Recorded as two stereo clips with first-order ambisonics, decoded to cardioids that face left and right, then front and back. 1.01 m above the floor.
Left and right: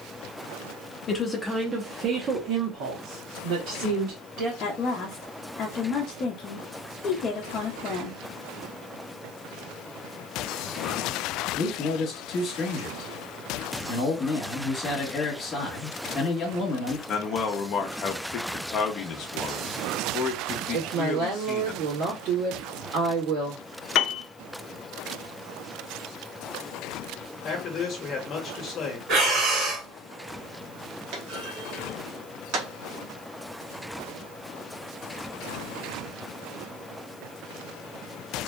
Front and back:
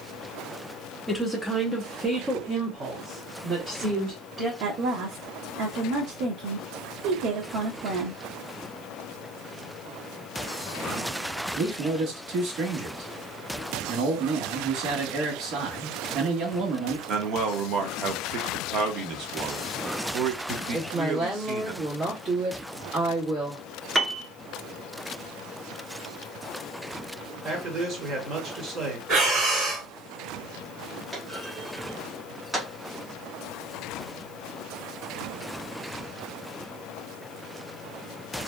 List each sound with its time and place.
1.1 s a woman speaking: 70° left, 0.6 m; by 4.5 s 115° right, 1.9 m
4.6 s a woman speaking: 145° left, 0.8 m
11.6 s a man speaking: 145° left, 1.4 m
17.1 s a man speaking: 140° left, 0.7 m
20.7 s a woman speaking: 130° right, 1.6 m
23.9 s a piano: 95° left, 0.7 m
27.4 s a man speaking: 135° left, 1.0 m
29.1 s breathing: 125° right, 2 m
31.1 s a clunk: 100° right, 1.1 m